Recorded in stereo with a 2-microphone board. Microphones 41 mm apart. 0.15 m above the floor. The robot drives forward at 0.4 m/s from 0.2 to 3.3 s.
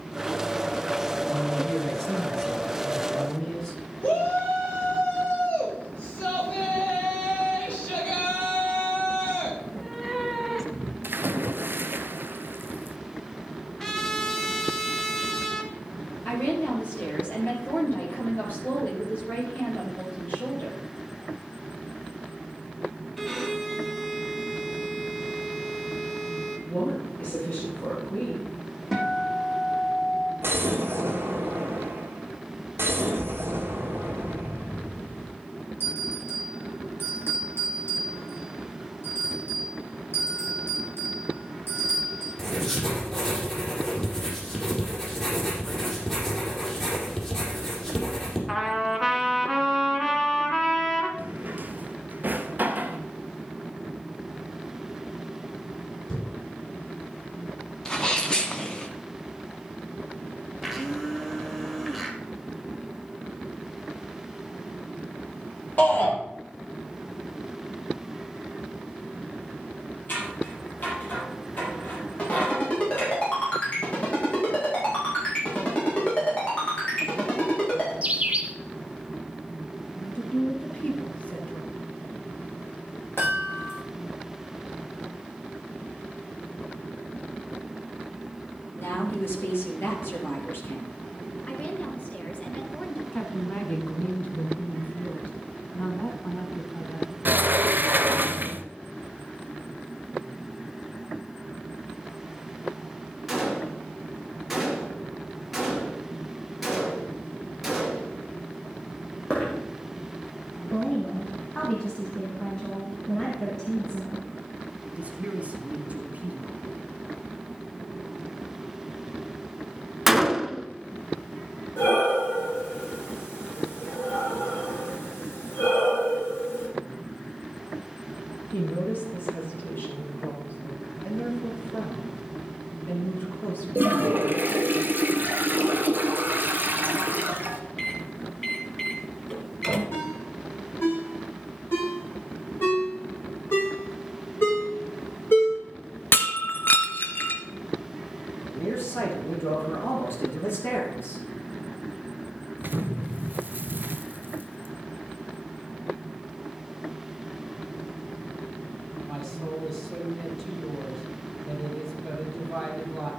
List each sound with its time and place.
1.3 s a man speaking: 15° left (ahead or behind), 4.5 m
4.0 s a shout: 45° left (ahead or behind), 6 m
9.6 s a cat meowing: 5° right (ahead or behind), 1.0 m
11.0 s a splash: 60° right (ahead or behind), 0.6 m
13.8 s a trumpet: 10° left (ahead or behind), 1.7 m
16.2 s a woman speaking: 55° left (ahead or behind), 5 m
23.2 s a violin: centre (ahead or behind), 1.3 m
26.7 s a woman speaking: 35° left (ahead or behind), 5 m
28.9 s a guitar: 10° left (ahead or behind), 3.5 m
30.4 s an explosion: 75° right (ahead or behind), 2 m
35.8 s a bell: 75° left (ahead or behind), 4.5 m
42.4 s writing: 15° left (ahead or behind), 4.5 m
48.5 s a trumpet: 5° left (ahead or behind), 1.6 m
51.2 s a drawer: 55° right (ahead or behind), 1.0 m
56.1 s a thud: 25° left (ahead or behind), 6 m
57.9 s a sneeze: 20° left (ahead or behind), 1.4 m
60.6 s a blender: centre (ahead or behind), 1.8 m
65.8 s a shout: 45° left (ahead or behind), 4.5 m
70.1 s scissors: 50° left (ahead or behind), 5 m
72.2 s a ringtone: 35° left (ahead or behind), 6 m
78.0 s a bird: 30° right (ahead or behind), 1.1 m
79.8 s a woman speaking: 35° left (ahead or behind), 1.9 m
83.2 s a chime: 75° left (ahead or behind), 4 m
88.8 s a woman speaking: 65° left (ahead or behind), 3.5 m
91.5 s a woman speaking: 40° left (ahead or behind), 2 m
93.1 s a woman speaking: 40° left (ahead or behind), 1.8 m
97.2 s a sliding door: 55° right (ahead or behind), 0.6 m
103.3 s a gunshot: centre (ahead or behind), 3 m
109.3 s a dropped coin: 30° left (ahead or behind), 3 m
110.7 s a woman speaking: 20° left (ahead or behind), 2 m
114.9 s a man speaking: 35° right (ahead or behind), 1.6 m
120.1 s a gunshot: 5° right (ahead or behind), 0.7 m
121.8 s breathing: 70° left (ahead or behind), 4 m
128.5 s a woman speaking: 60° left (ahead or behind), 4.5 m
133.8 s a toilet flushing: 55° right (ahead or behind), 1.1 m
137.8 s a microwave: 10° left (ahead or behind), 2.5 m
139.9 s a ringtone: 70° left (ahead or behind), 4 m
146.1 s breaking glass: 55° left (ahead or behind), 0.9 m
148.5 s a man speaking: 65° left (ahead or behind), 4 m
152.6 s an explosion: 60° right (ahead or behind), 0.7 m
159.1 s a woman speaking: 5° left (ahead or behind), 4 m